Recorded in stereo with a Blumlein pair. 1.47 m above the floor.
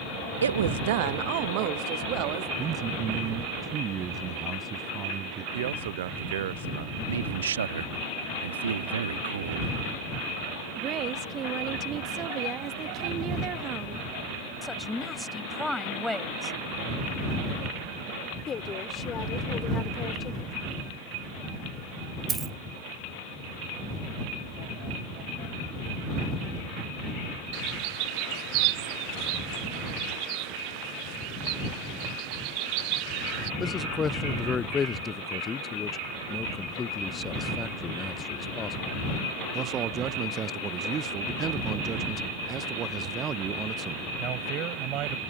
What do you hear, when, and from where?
0.4 s a woman speaking: 70° right; by 2.5 s 40° right
2.6 s a man speaking: 30° right
5.5 s a man speaking: 55° right
7.1 s a man speaking: 65° right
10.8 s a woman speaking: 30° right
14.6 s a woman speaking: 5° left
18.5 s a woman speaking: 25° left
22.3 s a dropped coin: 20° right
27.5 s a bird: 45° right
33.6 s a man speaking: 20° left
39.5 s a man speaking: 25° right
44.2 s a man speaking: 35° right